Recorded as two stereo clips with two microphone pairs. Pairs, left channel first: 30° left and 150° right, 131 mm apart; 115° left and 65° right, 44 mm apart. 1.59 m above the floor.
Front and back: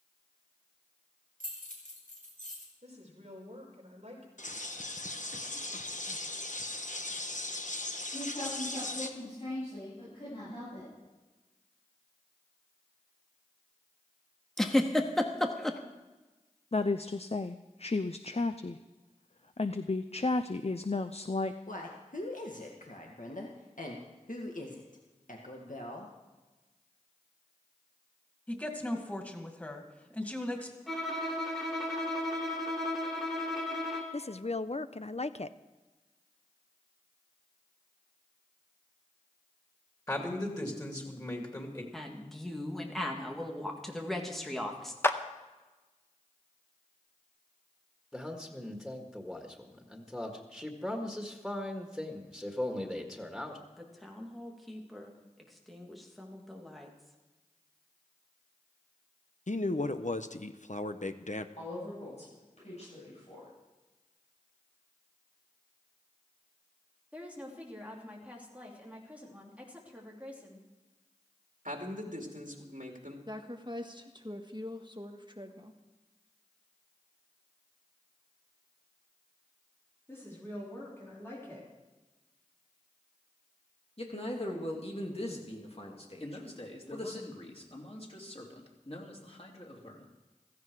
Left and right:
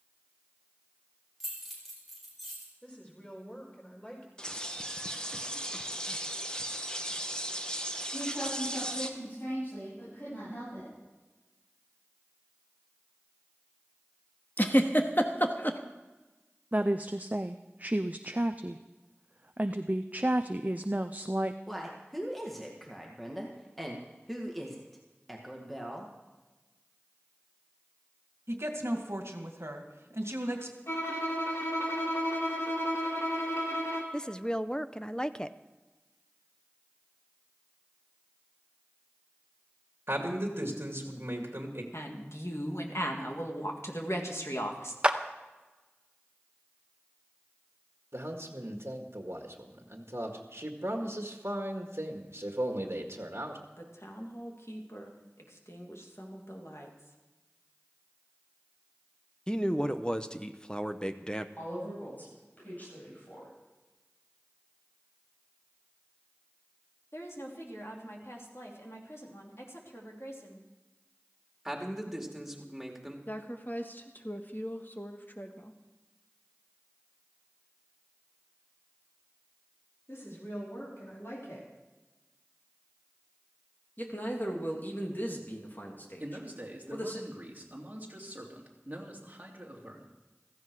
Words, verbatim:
This is real work, and I like it. He felt himself drifting strangely, but could not help it. That is to say, she was chatty. And to be chatty is no slight. Why, who is it? Cried Brenda. And who is it? Echoed Belle. He gets no fortune with her, and she will ex- This is real work, and I like it. Having the distance would make them a- And you and Anna will walk to the registry office. The huntsman thanked the wise woman and thought, she promises fine things, if only they turn out. The town hall keeper extinguished some of the lights. He knew what it was to eat flour-baked damp. Oliver Wolsey preached there before. There is no figure out of my past life and my present one, except Herbert Grayson. Having the distance would make them sacrificed to a futile sort of treadmill. This is real work, and I like it. Yet neither will even this be the final stage. In those days, there was in Greece a monstrous serpent known as the Hydra of Verne.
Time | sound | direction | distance
1.4 | keys jangling | 25° left | 5 m
2.8 | a woman speaking | 175° left | 5 m
4.4 | a bird | 45° left | 1.2 m
8.1 | a woman speaking | 70° left | 8.5 m
14.6 | a giggle | 115° left | 1.2 m
16.7 | a woman speaking | 5° right | 0.5 m
21.7 | a woman speaking | 30° left | 1.9 m
28.5 | a woman speaking | 45° right | 2 m
30.9 | a violin | 120° left | 3 m
34.1 | a woman speaking | 50° left | 0.6 m
40.1 | a man speaking | 30° right | 2.5 m
41.9 | a woman speaking | 120° left | 1.9 m
45.0 | a clap | 20° right | 0.8 m
48.1 | a man speaking | 60° right | 1.7 m
53.8 | a woman speaking | 120° left | 2.5 m
59.5 | a man speaking | 45° left | 0.9 m
61.6 | a woman speaking | 65° left | 9 m
67.1 | a woman speaking | 130° left | 3 m
71.7 | a man speaking | 155° right | 2.5 m
73.3 | a woman speaking | 155° left | 1.5 m
80.1 | a woman speaking | 105° left | 4 m
84.0 | a man speaking | 70° left | 3 m
86.2 | a man speaking | 10° right | 3 m